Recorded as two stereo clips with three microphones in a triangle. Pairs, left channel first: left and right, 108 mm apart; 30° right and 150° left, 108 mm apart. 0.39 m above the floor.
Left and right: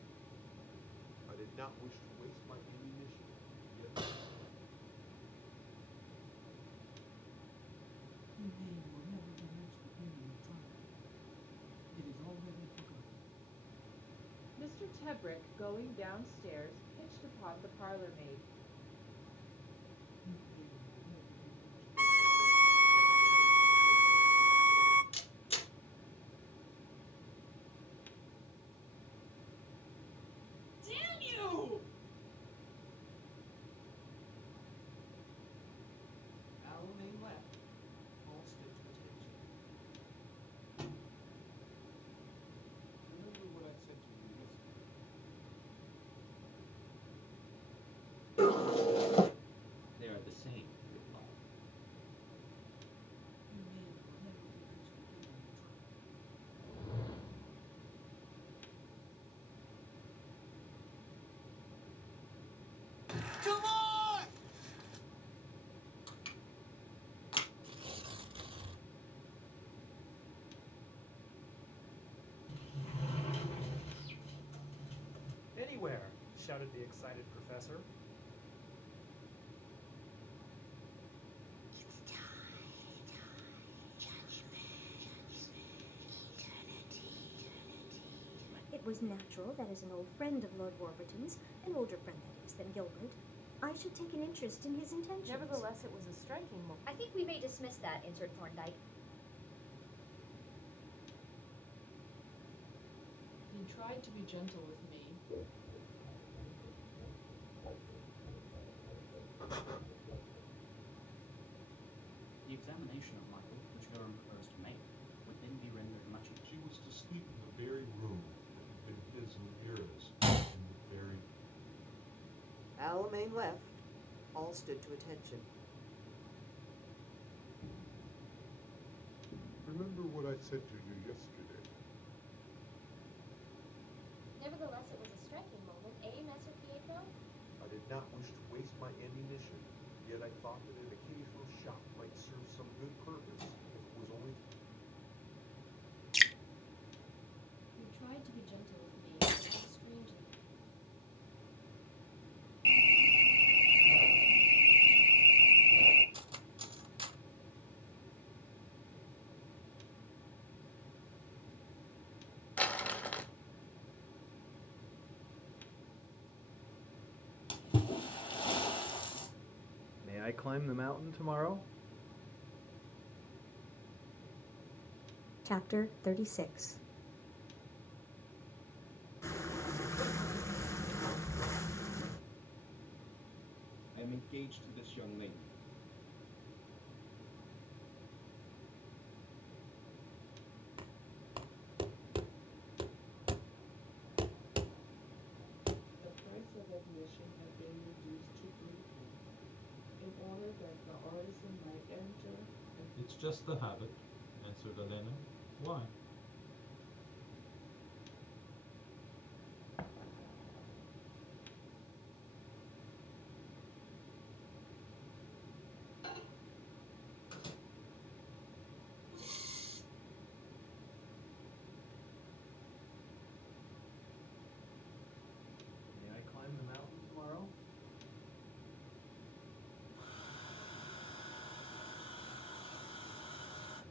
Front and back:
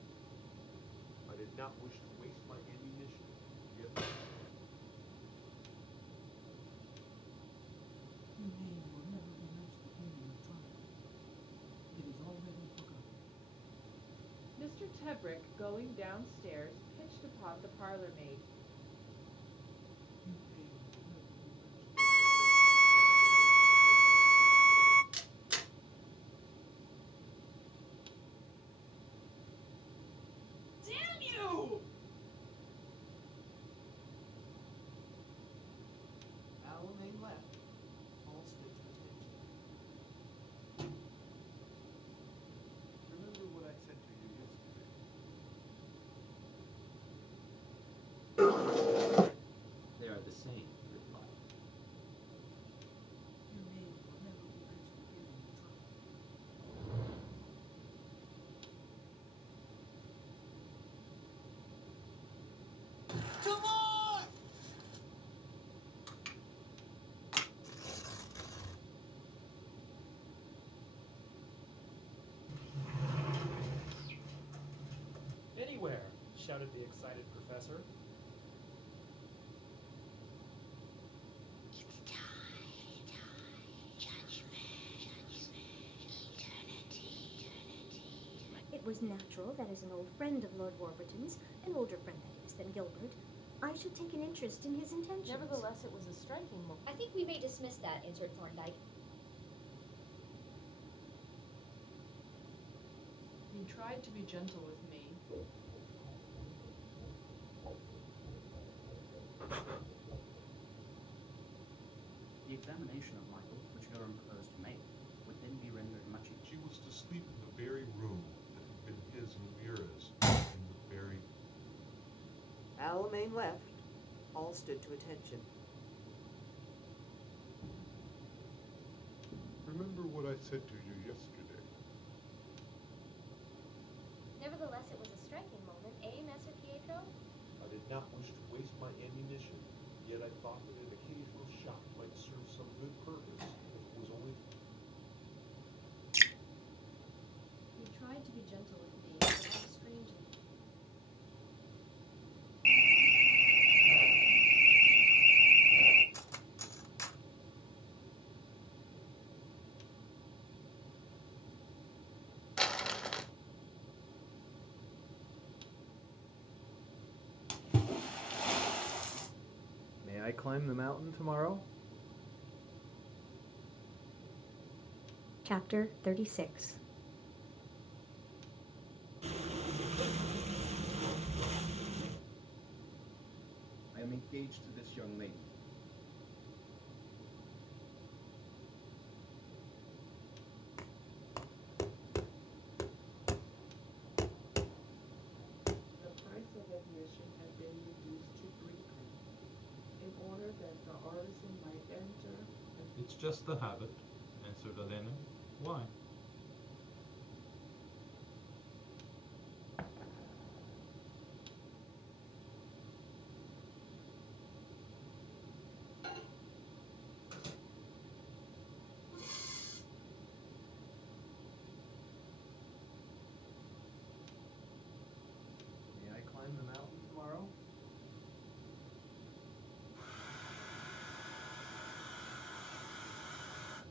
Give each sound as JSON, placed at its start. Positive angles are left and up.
{"t": 1.3, "sound": "a man speaking", "azimuth_deg": -80, "distance_m": 1.2}
{"t": 4.0, "sound": "a gunshot", "azimuth_deg": -100, "distance_m": 1.7}
{"t": 8.4, "sound": "a man speaking", "azimuth_deg": -160, "distance_m": 3.0}
{"t": 14.6, "sound": "a woman speaking", "azimuth_deg": 95, "distance_m": 1.5}
{"t": 20.2, "sound": "a man speaking", "azimuth_deg": 60, "distance_m": 3.0}
{"t": 22.0, "sound": "a violin", "azimuth_deg": -95, "distance_m": 0.6}
{"t": 25.1, "sound": "a camera shutter", "azimuth_deg": 70, "distance_m": 2.5}
{"t": 30.8, "sound": "a shout", "azimuth_deg": 75, "distance_m": 2.5}
{"t": 36.6, "sound": "a woman speaking", "azimuth_deg": 95, "distance_m": 3.5}
{"t": 40.8, "sound": "a thud", "azimuth_deg": -165, "distance_m": 2.0}
{"t": 43.1, "sound": "a man speaking", "azimuth_deg": 80, "distance_m": 3.0}
{"t": 48.4, "sound": "a bird", "azimuth_deg": 65, "distance_m": 3.5}
{"t": 50.0, "sound": "a man speaking", "azimuth_deg": 95, "distance_m": 4.0}
{"t": 53.5, "sound": "a man speaking", "azimuth_deg": -100, "distance_m": 2.5}
{"t": 56.6, "sound": "a whoosh", "azimuth_deg": 120, "distance_m": 0.6}
{"t": 63.1, "sound": "a shout", "azimuth_deg": -170, "distance_m": 2.0}
{"t": 66.1, "sound": "crushing", "azimuth_deg": 55, "distance_m": 3.5}
{"t": 67.6, "sound": "tearing paper", "azimuth_deg": -85, "distance_m": 0.8}
{"t": 72.5, "sound": "a sliding door", "azimuth_deg": 90, "distance_m": 4.0}
{"t": 75.6, "sound": "a man speaking", "azimuth_deg": 140, "distance_m": 2.0}
{"t": 81.7, "sound": "whispering", "azimuth_deg": -90, "distance_m": 0.8}
{"t": 88.7, "sound": "a woman speaking", "azimuth_deg": 110, "distance_m": 1.2}
{"t": 95.3, "sound": "a woman speaking", "azimuth_deg": -40, "distance_m": 1.1}
{"t": 96.9, "sound": "a woman speaking", "azimuth_deg": 160, "distance_m": 2.0}
{"t": 103.5, "sound": "a woman speaking", "azimuth_deg": 70, "distance_m": 3.0}
{"t": 105.3, "sound": "scissors", "azimuth_deg": 100, "distance_m": 3.0}
{"t": 109.4, "sound": "breathing", "azimuth_deg": 85, "distance_m": 1.5}
{"t": 112.5, "sound": "a man speaking", "azimuth_deg": 85, "distance_m": 2.5}
{"t": 116.4, "sound": "a man speaking", "azimuth_deg": -125, "distance_m": 2.5}
{"t": 120.2, "sound": "a gunshot", "azimuth_deg": -90, "distance_m": 1.6}
{"t": 122.8, "sound": "a woman speaking", "azimuth_deg": -70, "distance_m": 1.0}
{"t": 127.6, "sound": "footsteps", "azimuth_deg": 70, "distance_m": 2.5}
{"t": 129.7, "sound": "a man speaking", "azimuth_deg": 50, "distance_m": 1.3}
{"t": 134.4, "sound": "a woman speaking", "azimuth_deg": -125, "distance_m": 2.0}
{"t": 137.6, "sound": "a man speaking", "azimuth_deg": 145, "distance_m": 2.0}
{"t": 143.4, "sound": "a microwave", "azimuth_deg": 75, "distance_m": 2.5}
{"t": 146.1, "sound": "dripping", "azimuth_deg": 180, "distance_m": 0.6}
{"t": 147.8, "sound": "a woman speaking", "azimuth_deg": 65, "distance_m": 4.0}
{"t": 149.2, "sound": "breaking glass", "azimuth_deg": 60, "distance_m": 3.5}
{"t": 152.7, "sound": "an alarm", "azimuth_deg": 55, "distance_m": 2.0}
{"t": 156.1, "sound": "cutlery clinking", "azimuth_deg": -90, "distance_m": 0.9}
{"t": 162.6, "sound": "crumpling", "azimuth_deg": 40, "distance_m": 0.6}
{"t": 167.5, "sound": "a splash", "azimuth_deg": 50, "distance_m": 1.9}
{"t": 170.0, "sound": "a man speaking", "azimuth_deg": -155, "distance_m": 1.0}
{"t": 175.4, "sound": "a woman speaking", "azimuth_deg": 85, "distance_m": 0.8}
{"t": 179.2, "sound": "breathing", "azimuth_deg": 155, "distance_m": 1.0}
{"t": 183.9, "sound": "a man speaking", "azimuth_deg": 90, "distance_m": 4.5}
{"t": 190.8, "sound": "knocking", "azimuth_deg": -85, "distance_m": 0.7}
{"t": 196.0, "sound": "a woman speaking", "azimuth_deg": 80, "distance_m": 4.0}
{"t": 203.0, "sound": "a man speaking", "azimuth_deg": 55, "distance_m": 3.5}
{"t": 209.8, "sound": "an explosion", "azimuth_deg": 45, "distance_m": 1.1}
{"t": 216.0, "sound": "a microwave", "azimuth_deg": 120, "distance_m": 1.7}
{"t": 219.1, "sound": "breathing", "azimuth_deg": -100, "distance_m": 1.4}
{"t": 225.9, "sound": "a man speaking", "azimuth_deg": 90, "distance_m": 3.5}
{"t": 229.9, "sound": "a hair dryer", "azimuth_deg": 60, "distance_m": 3.5}